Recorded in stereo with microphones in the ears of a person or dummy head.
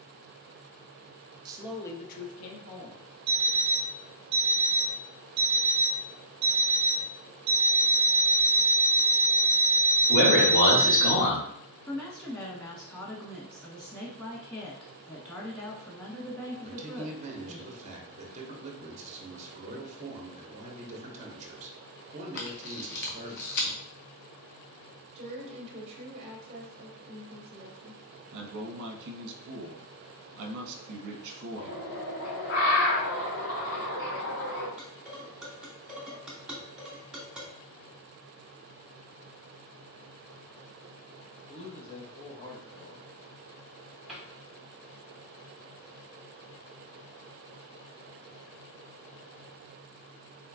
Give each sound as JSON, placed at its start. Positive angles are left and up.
{"t": 1.4, "sound": "a woman speaking", "side_deg": -25, "distance_m": 0.9}
{"t": 3.3, "sound": "an alarm clock", "side_deg": -25, "distance_m": 0.8}
{"t": 10.1, "sound": "a man speaking", "side_deg": 55, "distance_m": 2.0}
{"t": 11.9, "sound": "a woman speaking", "side_deg": 20, "distance_m": 1.4}
{"t": 16.6, "sound": "a man speaking", "side_deg": -40, "distance_m": 0.9}
{"t": 22.4, "sound": "a camera shutter", "side_deg": 55, "distance_m": 0.8}
{"t": 25.1, "sound": "a woman speaking", "side_deg": -35, "distance_m": 1.8}
{"t": 28.3, "sound": "a man speaking", "side_deg": -60, "distance_m": 1.1}
{"t": 31.6, "sound": "a bird", "side_deg": 80, "distance_m": 2.5}
{"t": 34.8, "sound": "dishes clattering", "side_deg": -5, "distance_m": 2.5}
{"t": 41.5, "sound": "a man speaking", "side_deg": 30, "distance_m": 1.3}
{"t": 44.1, "sound": "a cupboard door", "side_deg": 0, "distance_m": 1.5}